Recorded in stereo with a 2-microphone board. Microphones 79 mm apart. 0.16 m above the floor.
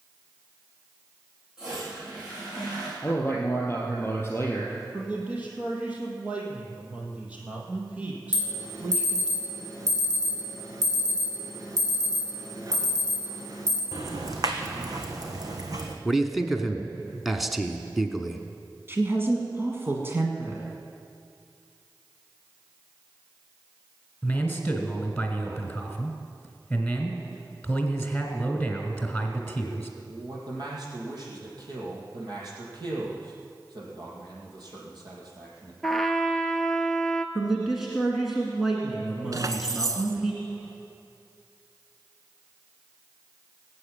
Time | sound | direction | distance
1.6 | a toilet flushing | 10° right (ahead or behind) | 7 m
3.0 | a man speaking | 30° left (ahead or behind) | 5.5 m
4.9 | a man speaking | 15° right (ahead or behind) | 4.5 m
8.3 | an alarm | 45° right (ahead or behind) | 3 m
13.9 | ticking | 50° right (ahead or behind) | 2 m
16.1 | a man speaking | centre (ahead or behind) | 1.3 m
18.9 | a woman speaking | 30° right (ahead or behind) | 1.6 m
24.2 | a man speaking | 5° left (ahead or behind) | 1.8 m
30.1 | a man speaking | 60° right (ahead or behind) | 4.5 m
35.8 | a trumpet | 5° left (ahead or behind) | 0.8 m
37.4 | a man speaking | 5° right (ahead or behind) | 2.0 m
39.3 | keys jangling | 50° right (ahead or behind) | 1.3 m